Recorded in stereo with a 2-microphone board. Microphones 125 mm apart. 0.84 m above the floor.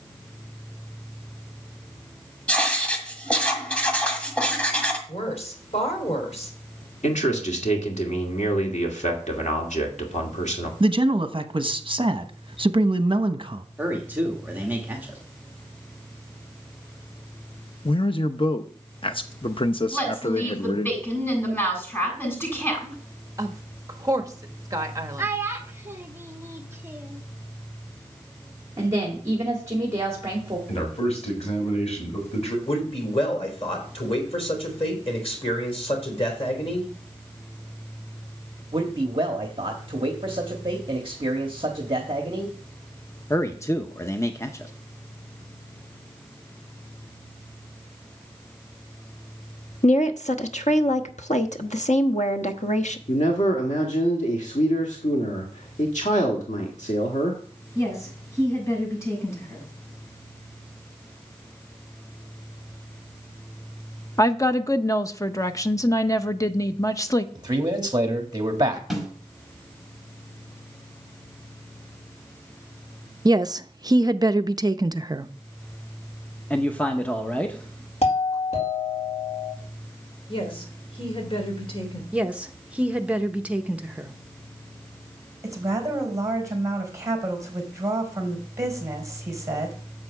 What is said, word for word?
Worse, far worse. Interest is taken to mean merely the effect of an object upon personal... The general effect was sad, supremely melancholy. Hurry, too, or they may catch us. Where is your boat? Asked the princess Let's after they had Let's leave the bacon in the mousetrap and to camp. Of course it's Sky Island. I actually need to. And then, even as Jimmy Dale sprang forward... In our first examination of the trip... Would it be well, I thought, to wait for such a fate and experience such a death agony? Would it be well, I thought, to wait for such a fate and experience such a death agony? Hurry, too, or they may catch us. Near it sat a tray-like plate of the same ware and decoration. You never imagined a sweeter schooner. A child might sail her. Yes, he had better be taken to her. I've got a good nose for directions, and I never did need much sleep. Three minutes later, they were back. Yes, he had better be taken to her. And you find it all right? Yes, he had better be taken. Yes, he had better be taken to her. It's rather a large amount of capital to withdraw from the business, he said.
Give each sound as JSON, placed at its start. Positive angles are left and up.
{"t": 2.5, "sound": "writing", "side_deg": 10, "distance_m": 1.8}
{"t": 5.1, "sound": "a woman speaking", "side_deg": 60, "distance_m": 3.0}
{"t": 7.0, "sound": "a man speaking", "side_deg": 75, "distance_m": 2.5}
{"t": 10.8, "sound": "a man speaking", "side_deg": -40, "distance_m": 1.0}
{"t": 13.8, "sound": "a man speaking", "side_deg": -15, "distance_m": 1.8}
{"t": 17.9, "sound": "a man speaking", "side_deg": 45, "distance_m": 0.6}
{"t": 19.9, "sound": "a woman speaking", "side_deg": 15, "distance_m": 8.0}
{"t": 23.4, "sound": "a woman speaking", "side_deg": -25, "distance_m": 1.5}
{"t": 25.2, "sound": "a child speaking", "side_deg": -20, "distance_m": 1.3}
{"t": 28.8, "sound": "a woman speaking", "side_deg": -25, "distance_m": 2.5}
{"t": 30.7, "sound": "a man speaking", "side_deg": 60, "distance_m": 6.0}
{"t": 32.7, "sound": "a man speaking", "side_deg": 55, "distance_m": 3.5}
{"t": 38.7, "sound": "a man speaking", "side_deg": -45, "distance_m": 1.4}
{"t": 43.3, "sound": "a man speaking", "side_deg": 25, "distance_m": 0.7}
{"t": 49.8, "sound": "a woman speaking", "side_deg": 70, "distance_m": 1.0}
{"t": 53.1, "sound": "a man speaking", "side_deg": 75, "distance_m": 1.5}
{"t": 57.8, "sound": "a woman speaking", "side_deg": 25, "distance_m": 7.0}
{"t": 64.2, "sound": "a woman speaking", "side_deg": 25, "distance_m": 0.7}
{"t": 67.3, "sound": "a man speaking", "side_deg": -35, "distance_m": 2.0}
{"t": 68.9, "sound": "a snare drum", "side_deg": 0, "distance_m": 5.5}
{"t": 73.2, "sound": "a woman speaking", "side_deg": -30, "distance_m": 0.5}
{"t": 76.5, "sound": "a man speaking", "side_deg": 10, "distance_m": 0.9}
{"t": 78.0, "sound": "a doorbell", "side_deg": 60, "distance_m": 4.0}
{"t": 80.3, "sound": "a woman speaking", "side_deg": 45, "distance_m": 3.0}
{"t": 82.1, "sound": "a woman speaking", "side_deg": -10, "distance_m": 0.9}
{"t": 85.4, "sound": "a woman speaking", "side_deg": -25, "distance_m": 4.0}